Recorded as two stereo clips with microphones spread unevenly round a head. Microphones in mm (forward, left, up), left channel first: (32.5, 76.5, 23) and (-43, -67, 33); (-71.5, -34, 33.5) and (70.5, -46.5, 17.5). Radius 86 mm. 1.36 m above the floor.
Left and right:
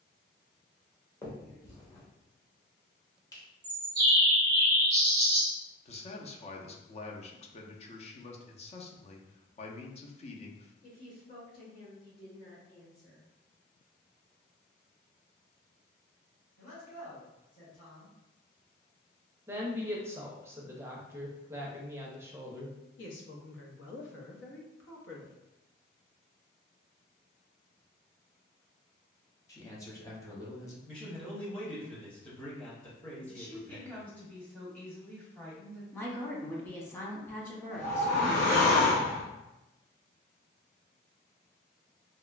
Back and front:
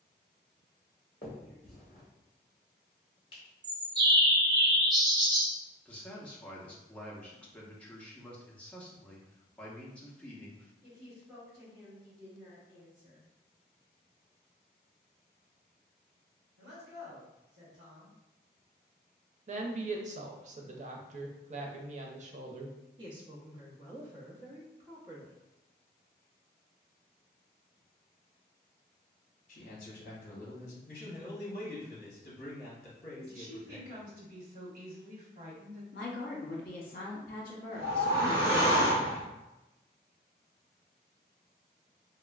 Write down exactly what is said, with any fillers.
To satisfy this lavish expenditure, she must incessantly, by means of feeding, If you spoke to him, he did not answer. "Let's go," said Tom. "Then be it so," said the doctor, clapping me on the shoulder. "He has spoken very well of her, very properly." She answered after a little hesitation. Michel had only waited for this to bring out the phrase Did he had she prepared. think I was to be so easily frightened that my garden would be a silent patch of earth, screaming.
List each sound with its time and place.
1.2 s a finger snap: 130° left, 0.7 m
3.6 s a bird: 60° right, 0.7 m
5.8 s a man speaking: 90° left, 0.5 m
10.8 s a woman speaking: 70° left, 1.5 m
16.6 s a man speaking: 20° left, 1.0 m
19.5 s a woman speaking: 40° right, 0.5 m
23.0 s a woman speaking: 60° left, 0.7 m
29.5 s a man speaking: 130° left, 0.8 m
30.9 s a man speaking: 120° left, 1.0 m
33.3 s a woman speaking: 15° right, 1.0 m
35.9 s a woman speaking: 140° left, 0.8 m
37.7 s a whoosh: 70° left, 1.4 m